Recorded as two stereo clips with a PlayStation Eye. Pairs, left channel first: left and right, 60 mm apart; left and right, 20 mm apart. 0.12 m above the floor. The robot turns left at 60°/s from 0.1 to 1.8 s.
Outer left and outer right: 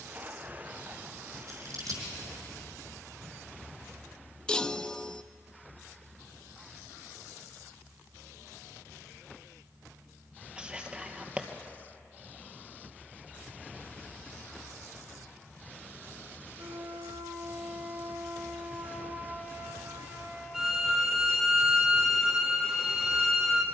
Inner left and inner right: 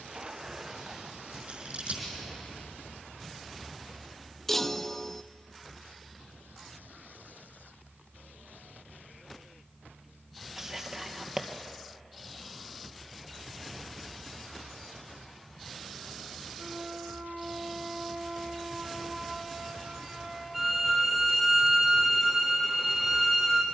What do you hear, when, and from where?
1.3 s scissors: 55° right (ahead or behind), 5 m; by 2.2 s 75° right (ahead or behind), 5 m
4.5 s a chime: 15° left (ahead or behind), 0.5 m
10.6 s whispering: 15° right (ahead or behind), 2 m
16.6 s a flute: 75° right (ahead or behind), 7 m
20.5 s a violin: 5° right (ahead or behind), 2.5 m